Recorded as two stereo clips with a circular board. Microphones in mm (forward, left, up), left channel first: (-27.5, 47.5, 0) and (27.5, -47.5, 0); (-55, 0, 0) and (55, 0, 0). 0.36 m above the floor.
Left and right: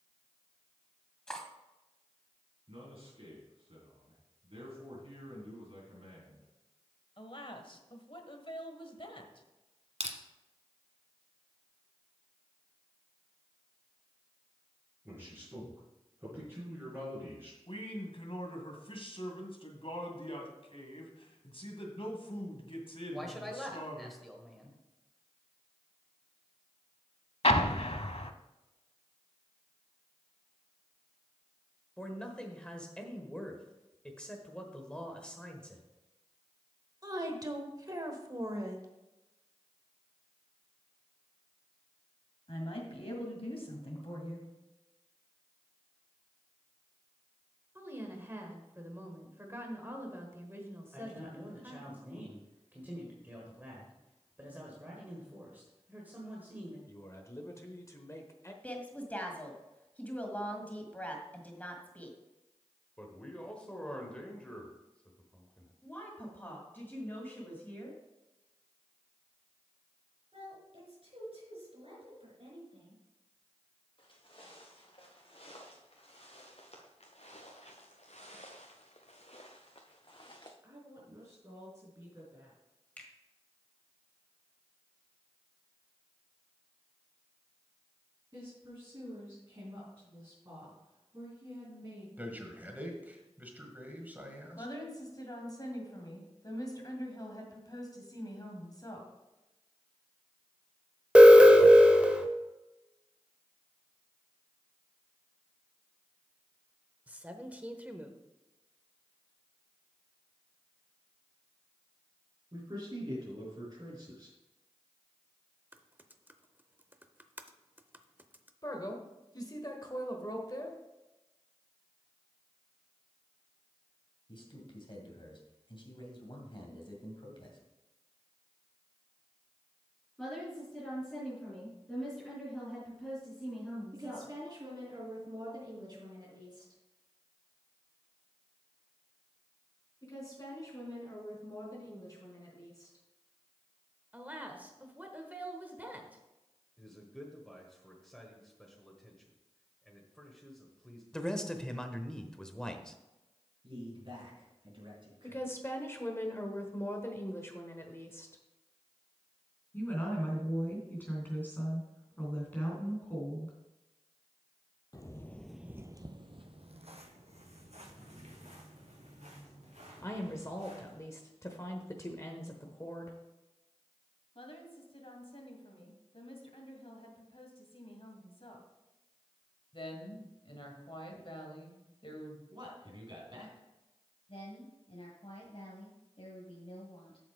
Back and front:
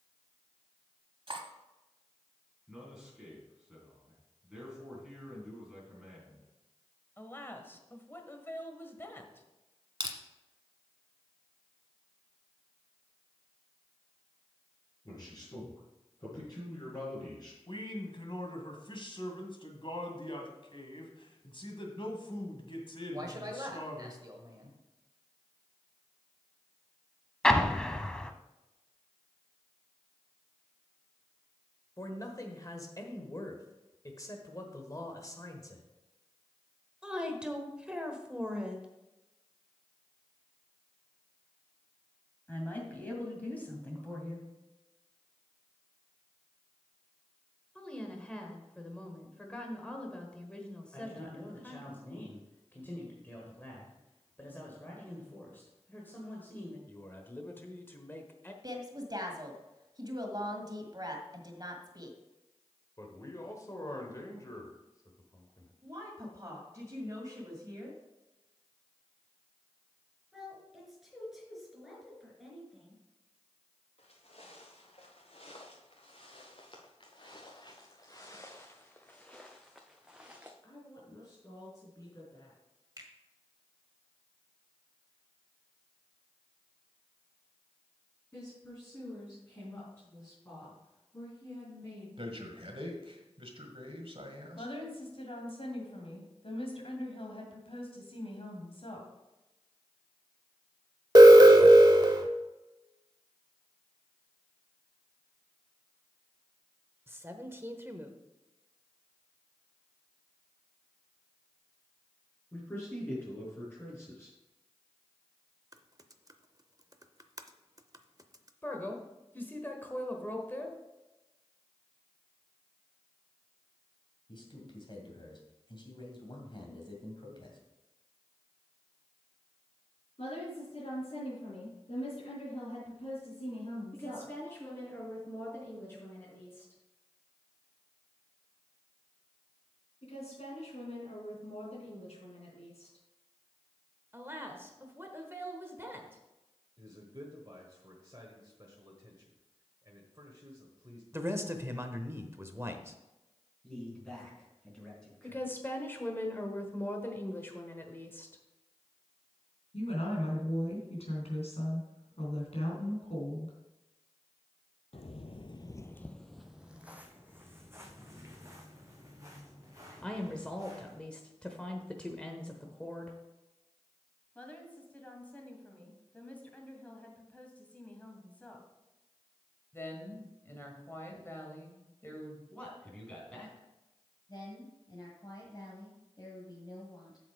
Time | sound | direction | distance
1.3 | cutlery clinking | 35° left | 1.2 m
2.7 | a man speaking | 90° right | 4 m
7.2 | a woman speaking | 115° left | 1.3 m
10.0 | crushing | 45° right | 1.2 m
15.1 | a man speaking | 130° right | 4.5 m
17.7 | a man speaking | 145° left | 2.0 m
23.1 | a man speaking | 30° left | 1.5 m
27.4 | an explosion | 95° left | 0.7 m
32.0 | a man speaking | 165° right | 1.4 m
37.0 | a woman speaking | 75° right | 1.3 m
42.5 | a woman speaking | 105° left | 2 m
47.8 | a woman speaking | 110° right | 1.6 m
50.9 | a man speaking | 120° right | 1.7 m
56.9 | a man speaking | 135° left | 1.0 m
58.6 | a woman speaking | 45° left | 1.8 m
63.0 | a man speaking | 170° right | 1.6 m
65.8 | a woman speaking | 55° left | 2 m
70.3 | a woman speaking | 90° right | 4.5 m
74.0 | footsteps | 160° left | 3.5 m
80.6 | a woman speaking | 120° right | 4 m
83.0 | a finger snap | 45° left | 1.9 m
88.3 | a woman speaking | 115° right | 4.5 m
92.2 | a man speaking | 10° left | 1.5 m
94.6 | a woman speaking | 170° left | 2.5 m
101.2 | an alarm | 15° left | 0.9 m
107.1 | a man speaking | 10° right | 0.8 m
112.5 | a man speaking | 110° right | 4.5 m
115.7 | typing on a keyboard | straight ahead | 0.6 m
118.6 | a man speaking | 120° left | 1.4 m
124.3 | a man speaking | 150° left | 2.5 m
130.2 | a woman speaking | 155° right | 4 m
133.9 | a woman speaking | 110° right | 5 m
140.0 | a woman speaking | 175° left | 4.5 m
144.1 | a woman speaking | 15° right | 1.2 m
146.8 | a man speaking | 35° left | 1.4 m
151.1 | a man speaking | 40° left | 0.9 m
153.6 | a man speaking | 100° right | 4 m
155.2 | a woman speaking | 145° left | 1.2 m
159.7 | a woman speaking | 170° right | 3.5 m
164.9 | footsteps | 170° left | 0.7 m
170.0 | a woman speaking | 110° left | 0.9 m
174.3 | a woman speaking | 105° left | 2.0 m
179.7 | a woman speaking | 120° left | 2.0 m
182.5 | a man speaking | 100° right | 3 m
184.3 | a woman speaking | 140° left | 1.8 m